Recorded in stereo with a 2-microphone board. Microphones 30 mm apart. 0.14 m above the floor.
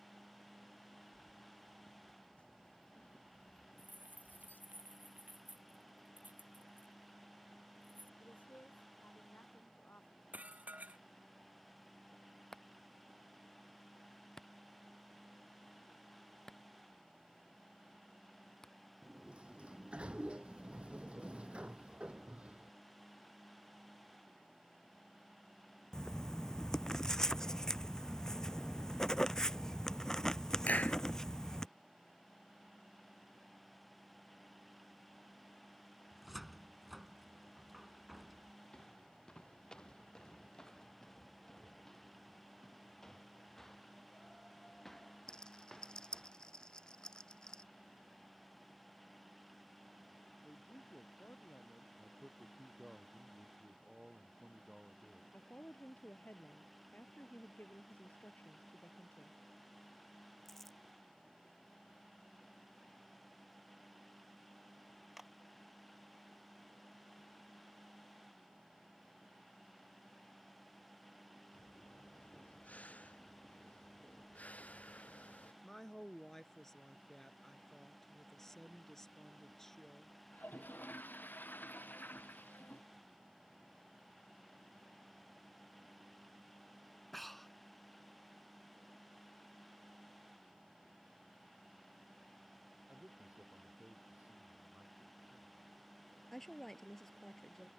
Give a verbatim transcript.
It is his, having nothing to offer. I followed him to the headland after he had given his instructions to the hunter. My whole life was like that, I thought, with a sudden despondent chill. I shall write to Missus Partridge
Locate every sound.
1.1 s keys jangling: 20° left (ahead or behind); by 4.6 s 70° left (ahead or behind)
3.8 s keys jangling: 65° right (ahead or behind)
8.2 s a woman speaking: 75° left (ahead or behind)
10.3 s dishes clattering: 55° right (ahead or behind)
12.5 s hammering: 15° left (ahead or behind)
19.0 s a sliding door: 35° right (ahead or behind)
25.9 s writing: 15° left (ahead or behind)
30.7 s a clap: 60° left (ahead or behind)
36.1 s a cupboard door: centre (ahead or behind)
38.7 s footsteps: 30° left (ahead or behind); by 46.3 s 10° left (ahead or behind)
45.3 s a rattle: 20° left (ahead or behind)
50.4 s a man speaking: 70° left (ahead or behind)
52.0 s a man speaking: 15° right (ahead or behind)
55.3 s a woman speaking: 60° left (ahead or behind)
60.5 s crumpling: 10° left (ahead or behind)
65.2 s a clap: 10° right (ahead or behind)
71.5 s breathing: 50° left (ahead or behind)
75.6 s a woman speaking: 15° left (ahead or behind)
80.3 s a toilet flushing: 80° left
87.1 s breathing: 5° left (ahead or behind)
92.9 s a man speaking: 50° right (ahead or behind)
96.3 s a woman speaking: 10° left (ahead or behind)